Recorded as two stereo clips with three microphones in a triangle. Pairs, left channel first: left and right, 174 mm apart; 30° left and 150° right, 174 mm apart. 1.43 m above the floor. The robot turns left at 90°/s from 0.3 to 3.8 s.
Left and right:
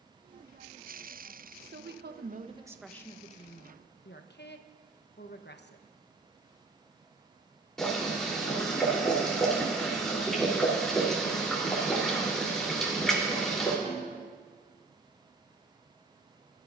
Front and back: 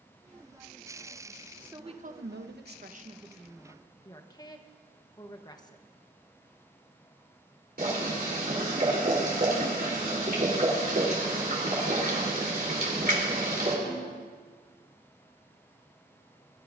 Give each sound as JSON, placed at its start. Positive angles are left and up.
{"t": 1.6, "sound": "a woman speaking", "azimuth_deg": -65, "distance_m": 1.0}
{"t": 7.8, "sound": "boiling", "azimuth_deg": 175, "distance_m": 3.5}
{"t": 13.8, "sound": "a snare drum", "azimuth_deg": 55, "distance_m": 4.5}